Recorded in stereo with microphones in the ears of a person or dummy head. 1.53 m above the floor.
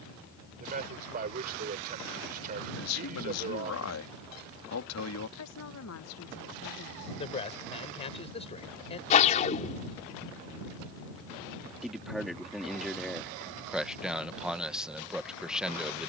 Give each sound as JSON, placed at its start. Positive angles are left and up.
{"t": 0.6, "sound": "a man speaking", "side_deg": -45}
{"t": 2.8, "sound": "a man speaking", "side_deg": 90}
{"t": 5.4, "sound": "a woman speaking", "side_deg": 85}
{"t": 7.2, "sound": "a man speaking", "side_deg": 35}
{"t": 9.1, "sound": "a whoosh", "side_deg": 40}
{"t": 11.8, "sound": "a man speaking", "side_deg": 0}
{"t": 13.7, "sound": "a man speaking", "side_deg": -5}